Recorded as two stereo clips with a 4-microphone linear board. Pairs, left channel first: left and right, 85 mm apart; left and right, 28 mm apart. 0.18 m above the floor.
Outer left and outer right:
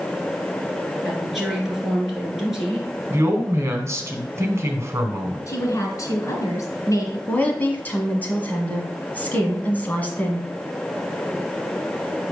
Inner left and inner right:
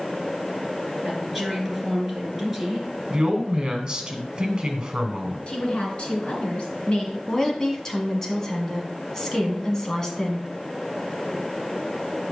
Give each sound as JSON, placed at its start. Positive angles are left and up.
{"t": 1.1, "sound": "a woman speaking", "side_deg": -5, "distance_m": 2.5}
{"t": 3.1, "sound": "a woman speaking", "side_deg": -35, "distance_m": 1.5}
{"t": 5.5, "sound": "a woman speaking", "side_deg": 40, "distance_m": 2.0}
{"t": 7.3, "sound": "a woman speaking", "side_deg": 20, "distance_m": 1.5}